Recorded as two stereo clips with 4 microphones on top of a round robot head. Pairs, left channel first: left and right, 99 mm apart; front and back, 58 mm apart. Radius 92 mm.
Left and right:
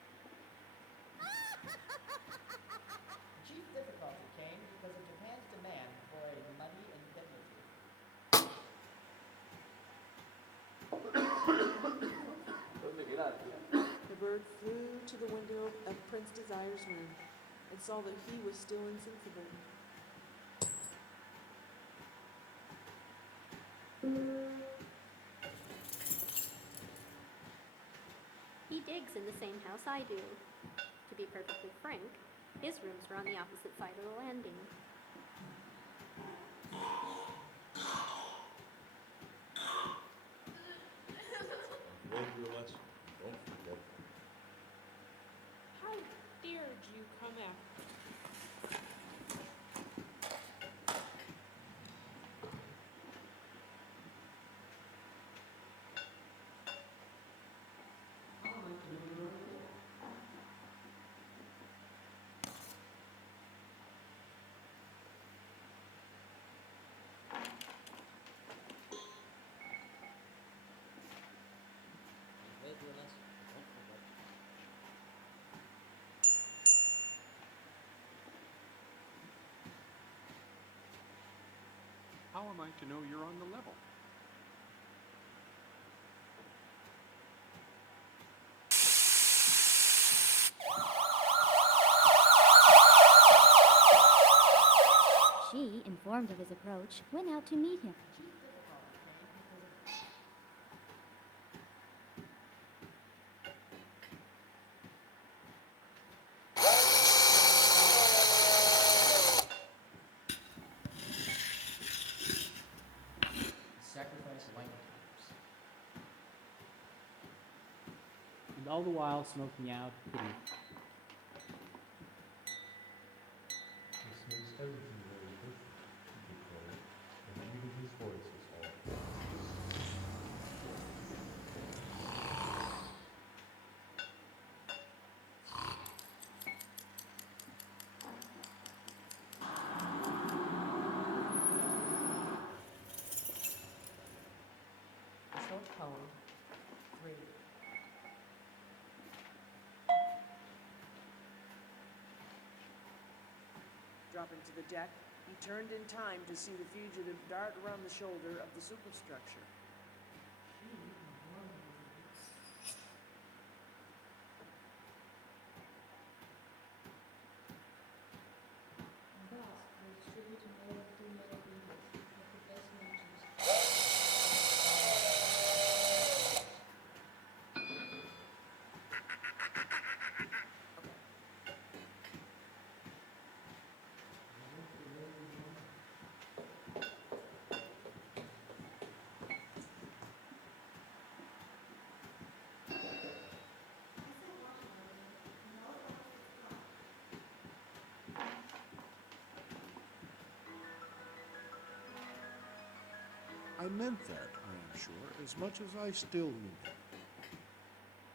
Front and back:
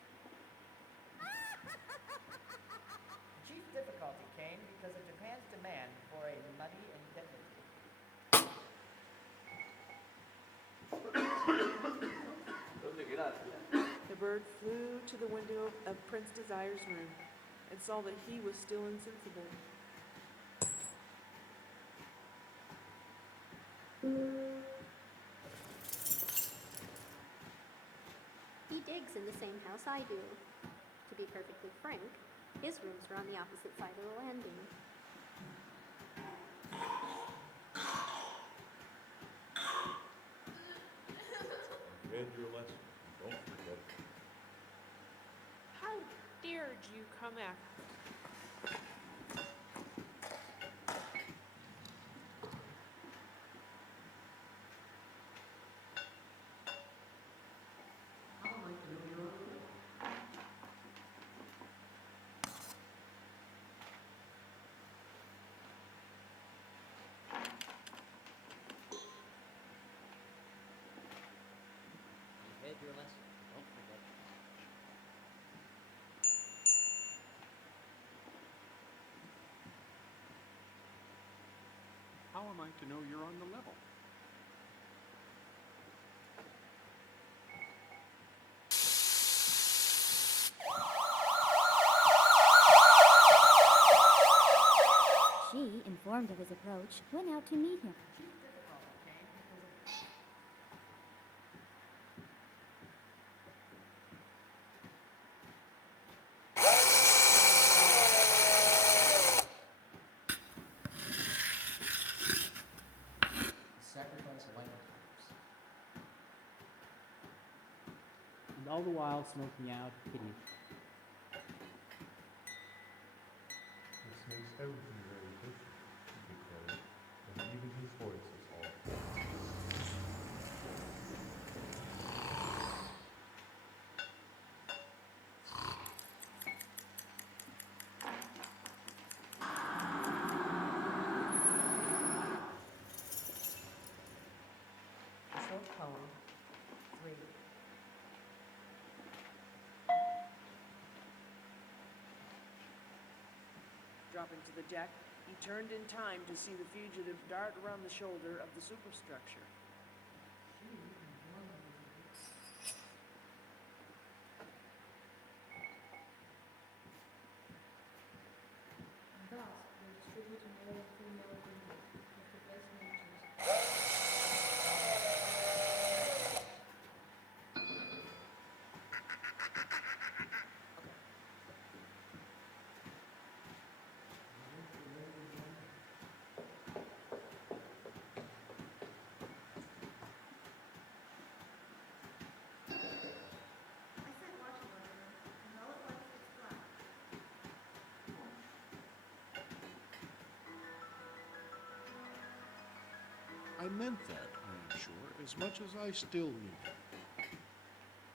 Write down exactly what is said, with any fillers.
The chief difficulty came because of Japan's demand for a money indemnity. The bird flew to the window of Prince Desire's room and saw that he was still insensible. He digs in the same house I do. To be perfectly frank, his rooms are on the opposite side of the landing. How dared you come after? Your lesson. Don't forget. How am I to know you're on the level? She, informed of his approach, went out to meet him. And all the while smoking out pity. This makes everything very different, he declared, and even his voice is altered. A short poem, three. Dropping to the deck, he turned in time to see the fugitive dart around the shoulder of the superstructure. Thus, the distributing all female leaders of the best natures. I meant that, I am sure, as much as I still mean it.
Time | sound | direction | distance
1.2 | laughter | 60° right | 1.6 m
3.4 | a man speaking | 125° left | 3.5 m
8.3 | a snare drum | 45° left | 1.1 m
10.9 | a cough | 85° right | 1.2 m
14.1 | a woman speaking | 125° left | 1.7 m
20.6 | a dropped coin | 50° left | 1.0 m
24.0 | a piano | 150° right | 6 m
25.4 | keys jangling | 85° left | 1.7 m
28.7 | a woman speaking | 155° right | 1.6 m
35.4 | a cough | 110° left | 9 m
40.5 | crying | 25° left | 5.5 m
41.9 | a man speaking | 125° right | 2.5 m
45.7 | a woman speaking | 90° left | 1.8 m
47.8 | footsteps | 85° right | 3.5 m
51.6 | a drawer | 160° left | 3.5 m
58.4 | a man speaking | 130° left | 9.5 m
62.4 | writing | 100° left | 3 m
67.4 | typing on a keyboard | 105° left | 1.8 m
68.9 | a cowbell | 175° left | 4 m
72.4 | a man speaking | 70° left | 1.5 m
76.2 | a bell | 55° right | 0.8 m
82.3 | a man speaking | 20° right | 1.2 m
88.7 | frying | 25° right | 0.5 m
90.6 | a siren | 115° right | 6.5 m
95.4 | a woman speaking | 15° left | 0.8 m
98.0 | a man speaking | 45° left | 4 m
99.8 | a cat meowing | 155° right | 1.7 m
106.6 | a drill | 40° left | 0.8 m
110.3 | writing | 120° left | 1.0 m
113.8 | a man speaking | 170° right | 4.5 m
118.6 | a man speaking | 30° right | 1.0 m
120.5 | a clink | 65° right | 2.5 m
124.0 | a man speaking | 50° left | 3.5 m
128.8 | a bird | 150° left | 7.5 m
131.9 | snoring | 30° left | 4.5 m
135.8 | scissors | 55° left | 3.5 m
139.4 | a siren | 90° left | 6 m
142.5 | keys jangling | 10° right | 8.5 m
145.3 | a woman speaking | 35° left | 4 m
149.9 | a bell | 70° right | 1.6 m
154.1 | a woman speaking | 45° left | 1.6 m
160.4 | a woman speaking | 175° right | 8 m
162.1 | cutlery clinking | 90° left | 7 m
169.1 | a woman speaking | 60° left | 8 m
173.4 | a drill | 125° right | 2.0 m
177.5 | a bell | 165° right | 2.5 m
178.9 | laughter | 20° left | 1.9 m
184.3 | a man speaking | 175° right | 6 m
186.4 | footsteps | 75° right | 3.5 m
192.7 | a bell | 155° right | 5.5 m
194.1 | a woman speaking | 105° left | 9.5 m
200.5 | a piano | 35° left | 2.5 m
203.6 | a man speaking | 65° right | 0.8 m